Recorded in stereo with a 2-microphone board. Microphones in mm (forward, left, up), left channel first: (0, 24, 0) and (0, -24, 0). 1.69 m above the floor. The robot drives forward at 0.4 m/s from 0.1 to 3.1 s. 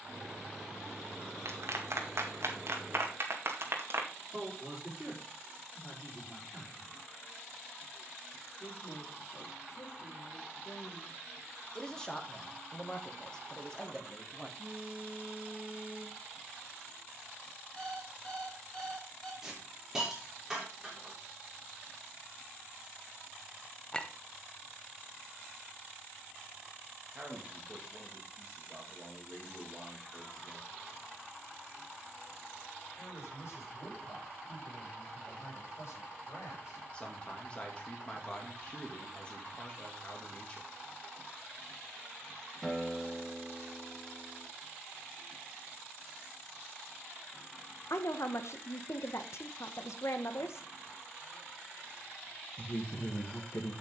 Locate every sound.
1.4 s a clap: 70° right (ahead or behind), 1.9 m; by 4.1 s 55° right (ahead or behind), 2 m
4.3 s a man speaking: 15° right (ahead or behind), 4.5 m
8.6 s a woman speaking: 60° left (ahead or behind), 5 m
11.8 s a man speaking: 15° left (ahead or behind), 1.7 m
14.6 s a phone buzzing: 30° right (ahead or behind), 2.0 m
17.8 s an alarm clock: 20° left (ahead or behind), 6.5 m
19.4 s a hiss: 10° right (ahead or behind), 4 m
23.9 s a clink: 15° left (ahead or behind), 0.8 m
27.1 s a man speaking: 25° right (ahead or behind), 3.5 m
33.0 s a man speaking: 65° left (ahead or behind), 5.5 m
36.9 s a man speaking: 20° left (ahead or behind), 3 m
42.6 s a guitar: 5° left (ahead or behind), 1.8 m
47.9 s a woman speaking: 65° left (ahead or behind), 1.2 m
52.6 s a man speaking: 65° left (ahead or behind), 1.8 m